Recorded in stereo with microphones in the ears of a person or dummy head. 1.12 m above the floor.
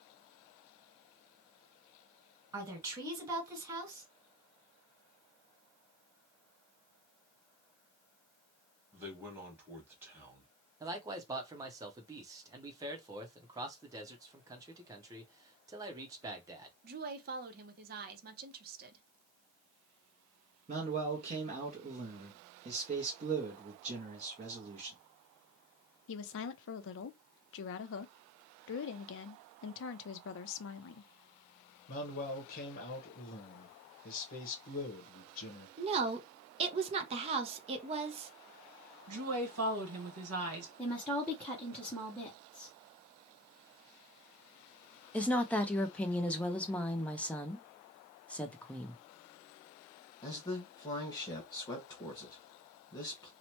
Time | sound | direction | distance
2.5 | a woman speaking | 15° right (ahead or behind) | 1.4 m
8.9 | a man speaking | 10° right (ahead or behind) | 1.2 m
10.8 | a man speaking | 20° right (ahead or behind) | 0.6 m
16.8 | a woman speaking | 50° right (ahead or behind) | 0.7 m
20.7 | a man speaking | 35° right (ahead or behind) | 0.7 m
26.1 | a woman speaking | 70° left (ahead or behind) | 0.5 m
31.9 | a man speaking | 45° left (ahead or behind) | 0.9 m
35.8 | a woman speaking | 30° right (ahead or behind) | 0.6 m
39.1 | a woman speaking | 70° right (ahead or behind) | 1.4 m
40.8 | a woman speaking | 10° left (ahead or behind) | 0.7 m
45.1 | a woman speaking | 5° left (ahead or behind) | 0.5 m
50.2 | a man speaking | 15° left (ahead or behind) | 1.5 m